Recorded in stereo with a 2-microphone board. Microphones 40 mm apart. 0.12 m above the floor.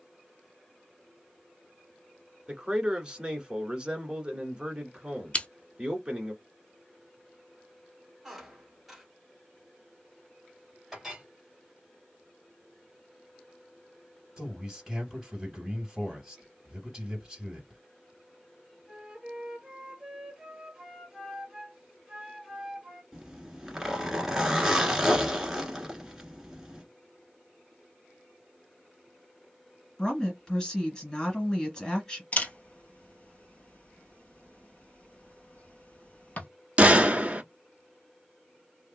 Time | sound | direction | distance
2.5 | a man speaking | 20° right (ahead or behind) | 1.1 m
5.3 | scissors | 35° left (ahead or behind) | 0.6 m
8.2 | a squeak | 5° right (ahead or behind) | 1.3 m
10.9 | a clink | 5° right (ahead or behind) | 2 m
14.4 | a man speaking | 10° right (ahead or behind) | 2.5 m
18.9 | a flute | 10° right (ahead or behind) | 1.8 m
23.1 | a zipper | 10° right (ahead or behind) | 1.1 m
30.0 | a woman speaking | 20° left (ahead or behind) | 1.8 m
32.3 | a camera shutter | 40° left (ahead or behind) | 1.2 m
36.8 | a gunshot | 35° right (ahead or behind) | 0.7 m